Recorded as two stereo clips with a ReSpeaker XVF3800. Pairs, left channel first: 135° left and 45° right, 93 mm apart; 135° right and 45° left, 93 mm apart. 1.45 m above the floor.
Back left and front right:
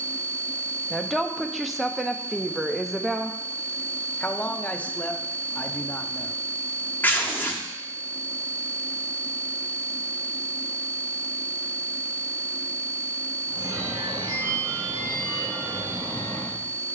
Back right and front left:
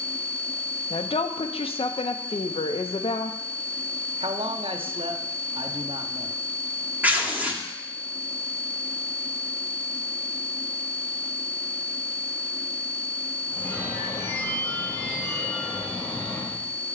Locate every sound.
0.9 s a woman speaking: 135° right, 0.7 m
4.2 s a man speaking: 60° left, 0.7 m
7.0 s tearing paper: 90° left, 1.0 m
13.5 s a phone ringing: 65° right, 3.5 m